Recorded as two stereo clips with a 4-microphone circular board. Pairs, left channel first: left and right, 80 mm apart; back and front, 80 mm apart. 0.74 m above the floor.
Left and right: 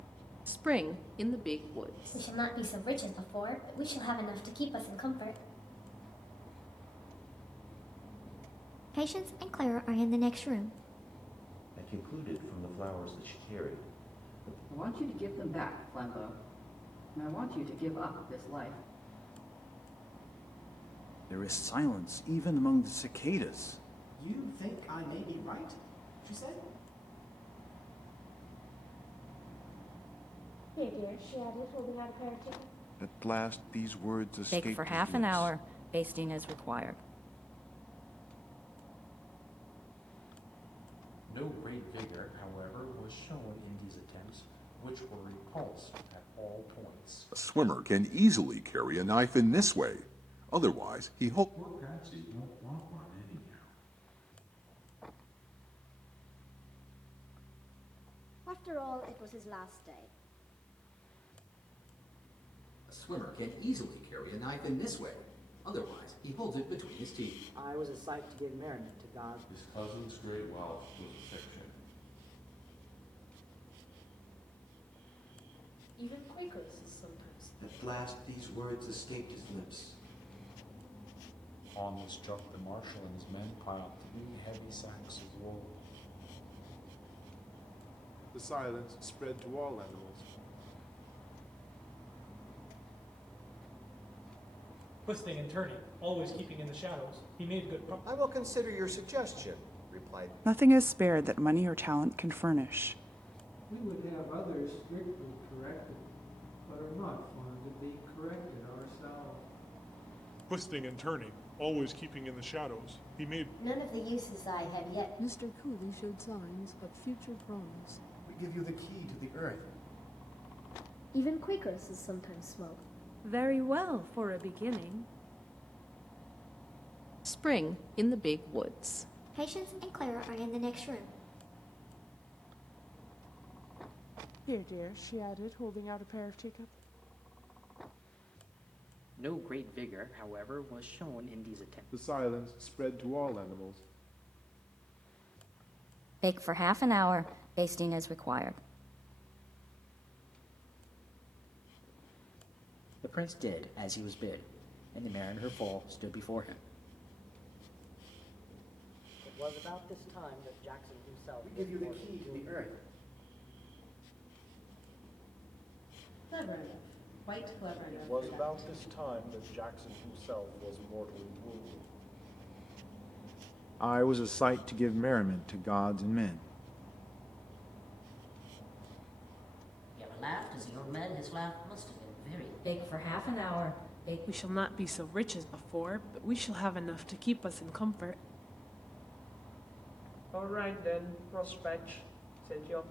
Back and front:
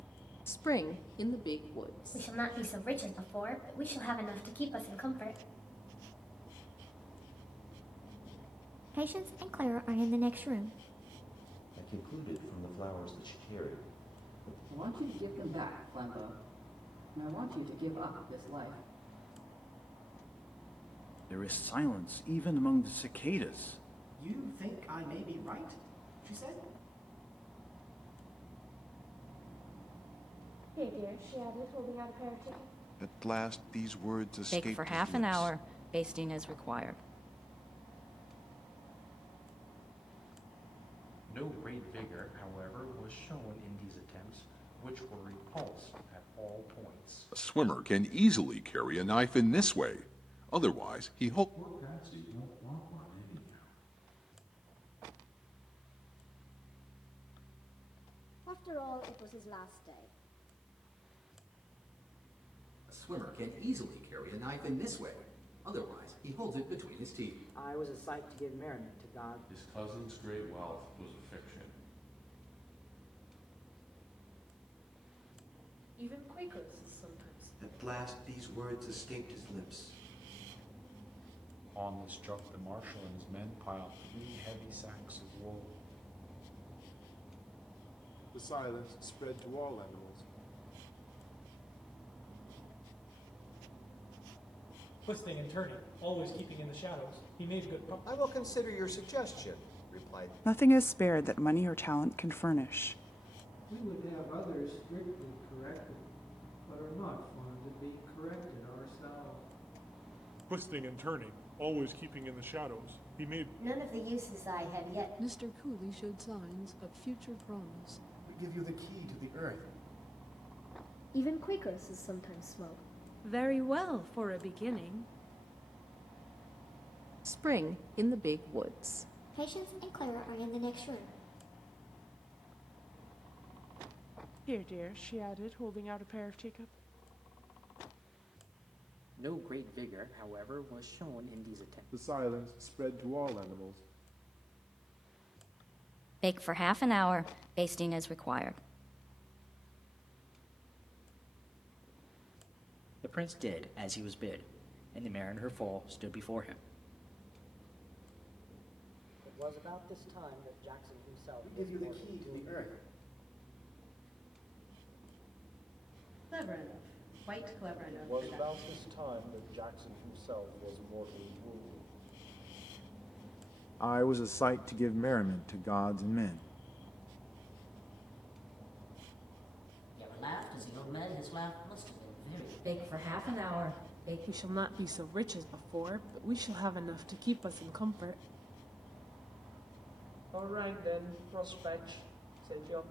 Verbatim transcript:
Spring in the big woods. We shall not be so rich as before, but we shall have enough to keep us in comfort. Patience and Clara are in the next room. I concluded from the flowers that she carried. I want you to give them back, Flambeau. And I want you to give up this life. There is silence even among the cicadas. You think I may be right, she said? Here, dear, she added, holding out a prayer to him. At last, these words escaped. Bake for half an hour, basting as required. No great vigor, however, was shown in these attempts, which were repulsed at all points. A swimmer can easily carry a knife in this way. Otherwise, he hoped. After all, it was his last day. A swimmer can easily carry a knife in this way. Otherwise, he holds it between his teeth. I was a sight to give merriment to God. His cousin's great wealth was a fiction. Even Quakers sometimes. At last, these words escaped his lips. On was struck the marshal and his men piled three heavy sacks of wool. The silence spread to all animals. Twisting and turning, always keeping in the shadows. He made good progress. I will consider your suggestion, replied. Nothing is spared that money or talent can furnish. We would have others strictly corrected, but are not fond of being corrected ourselves. Twisting and turning, always keeping in the shadows. He made none of the uses I have yet. Mister Cooley showed signs of future promise. We give you the key to the earth. Even Quakers sometimes smoke. Very well for a beginning. Spring in the big woods. Patience and Clara are in the next room. Here, dear, she added, holding out a pair of teacups. No great vigor, however, was shown in these attempts. The silence spread to all animals. Bake for half an hour, basting as required. The prince did as he was bid, and the mare and her foal stood before him. It was about this time that Jackson himself... We give you the key to the earth. Clever enough. Quite clever enough. It was about this time that Jackson himself was mortally wounded. I was a sight to give merriment to gods and men. He never laughed as the old man his laugh must have been very big for half an hour. Big. We shall not be so rich as before, but we shall have enough to keep us in comfort. All right then, Prospect, said Joe.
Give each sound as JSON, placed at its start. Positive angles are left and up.
{"t": 0.5, "sound": "a woman speaking", "azimuth_deg": -135, "distance_m": 1.0}
{"t": 2.1, "sound": "a woman speaking", "azimuth_deg": 115, "distance_m": 4.5}
{"t": 8.9, "sound": "a woman speaking", "azimuth_deg": -5, "distance_m": 1.1}
{"t": 11.8, "sound": "a man speaking", "azimuth_deg": 160, "distance_m": 3.5}
{"t": 14.7, "sound": "a man speaking", "azimuth_deg": 20, "distance_m": 7.0}
{"t": 21.3, "sound": "a man speaking", "azimuth_deg": 120, "distance_m": 1.0}
{"t": 24.2, "sound": "a man speaking", "azimuth_deg": 70, "distance_m": 8.5}
{"t": 30.8, "sound": "a woman speaking", "azimuth_deg": 55, "distance_m": 3.0}
{"t": 33.0, "sound": "a man speaking", "azimuth_deg": 110, "distance_m": 0.6}
{"t": 34.5, "sound": "a woman speaking", "azimuth_deg": -65, "distance_m": 0.6}
{"t": 41.3, "sound": "a man speaking", "azimuth_deg": 105, "distance_m": 4.5}
{"t": 47.3, "sound": "a man speaking", "azimuth_deg": -105, "distance_m": 0.6}
{"t": 51.5, "sound": "a man speaking", "azimuth_deg": 165, "distance_m": 10.0}
{"t": 58.5, "sound": "a woman speaking", "azimuth_deg": 175, "distance_m": 1.6}
{"t": 62.9, "sound": "a man speaking", "azimuth_deg": 55, "distance_m": 6.0}
{"t": 67.5, "sound": "a man speaking", "azimuth_deg": -125, "distance_m": 2.0}
{"t": 69.5, "sound": "a man speaking", "azimuth_deg": 95, "distance_m": 5.0}
{"t": 76.0, "sound": "a woman speaking", "azimuth_deg": 70, "distance_m": 4.5}
{"t": 77.6, "sound": "a man speaking", "azimuth_deg": 90, "distance_m": 8.5}
{"t": 81.8, "sound": "a man speaking", "azimuth_deg": 70, "distance_m": 3.5}
{"t": 88.3, "sound": "a man speaking", "azimuth_deg": 175, "distance_m": 2.0}
{"t": 95.1, "sound": "a man speaking", "azimuth_deg": -170, "distance_m": 4.0}
{"t": 98.1, "sound": "a man speaking", "azimuth_deg": -140, "distance_m": 2.0}
{"t": 100.5, "sound": "a woman speaking", "azimuth_deg": -135, "distance_m": 0.6}
{"t": 103.7, "sound": "a man speaking", "azimuth_deg": 140, "distance_m": 8.5}
{"t": 110.5, "sound": "a man speaking", "azimuth_deg": 0, "distance_m": 1.2}
{"t": 113.6, "sound": "a woman speaking", "azimuth_deg": 60, "distance_m": 5.0}
{"t": 115.2, "sound": "a woman speaking", "azimuth_deg": 85, "distance_m": 1.0}
{"t": 118.3, "sound": "a man speaking", "azimuth_deg": 45, "distance_m": 4.0}
{"t": 121.1, "sound": "a woman speaking", "azimuth_deg": 135, "distance_m": 1.5}
{"t": 123.2, "sound": "a woman speaking", "azimuth_deg": -90, "distance_m": 0.9}
{"t": 127.2, "sound": "a woman speaking", "azimuth_deg": 5, "distance_m": 0.6}
{"t": 129.3, "sound": "a woman speaking", "azimuth_deg": -175, "distance_m": 2.5}
{"t": 134.5, "sound": "a woman speaking", "azimuth_deg": 105, "distance_m": 0.6}
{"t": 139.2, "sound": "a man speaking", "azimuth_deg": -20, "distance_m": 1.6}
{"t": 141.9, "sound": "a man speaking", "azimuth_deg": 20, "distance_m": 1.1}
{"t": 146.2, "sound": "a woman speaking", "azimuth_deg": -90, "distance_m": 0.5}
{"t": 153.0, "sound": "a man speaking", "azimuth_deg": 90, "distance_m": 1.5}
{"t": 159.2, "sound": "a man speaking", "azimuth_deg": 20, "distance_m": 3.0}
{"t": 161.4, "sound": "a man speaking", "azimuth_deg": -155, "distance_m": 4.0}
{"t": 166.3, "sound": "a woman speaking", "azimuth_deg": 80, "distance_m": 4.5}
{"t": 167.9, "sound": "a man speaking", "azimuth_deg": 5, "distance_m": 3.0}
{"t": 173.8, "sound": "a man speaking", "azimuth_deg": 160, "distance_m": 0.6}
{"t": 180.0, "sound": "a man speaking", "azimuth_deg": 170, "distance_m": 7.0}
{"t": 182.6, "sound": "a woman speaking", "azimuth_deg": 50, "distance_m": 9.0}
{"t": 184.3, "sound": "a woman speaking", "azimuth_deg": 5, "distance_m": 0.9}
{"t": 190.3, "sound": "a woman speaking", "azimuth_deg": 20, "distance_m": 4.5}